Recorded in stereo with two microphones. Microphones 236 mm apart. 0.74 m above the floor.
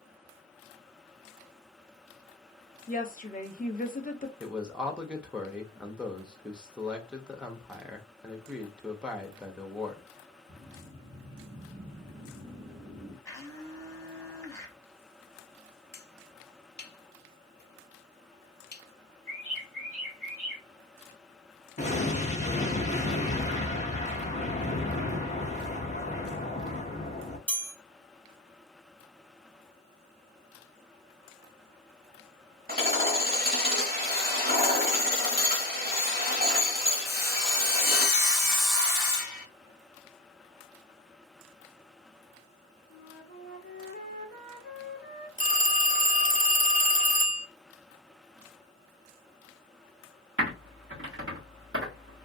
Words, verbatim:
Yesterday he visited the... It was obligatory on those who selected the umpire and agreed to abide by the award.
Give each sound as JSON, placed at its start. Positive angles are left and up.
{"t": 2.9, "sound": "a woman speaking", "side_deg": 35, "distance_m": 0.6}
{"t": 4.4, "sound": "a man speaking", "side_deg": -5, "distance_m": 0.6}
{"t": 10.5, "sound": "a whoosh", "side_deg": -65, "distance_m": 1.3}
{"t": 13.2, "sound": "a blender", "side_deg": 15, "distance_m": 0.9}
{"t": 15.9, "sound": "a finger snap", "side_deg": 45, "distance_m": 1.0}
{"t": 19.3, "sound": "a bird", "side_deg": -30, "distance_m": 1.1}
{"t": 21.8, "sound": "an explosion", "side_deg": 30, "distance_m": 0.8}
{"t": 27.5, "sound": "a chime", "side_deg": -70, "distance_m": 1.6}
{"t": 32.7, "sound": "hammering", "side_deg": -40, "distance_m": 0.9}
{"t": 37.0, "sound": "sawing", "side_deg": -15, "distance_m": 2.0}
{"t": 42.9, "sound": "a flute", "side_deg": 40, "distance_m": 0.7}
{"t": 45.4, "sound": "a phone ringing", "side_deg": -30, "distance_m": 0.7}
{"t": 50.4, "sound": "typing on a keyboard", "side_deg": -55, "distance_m": 1.5}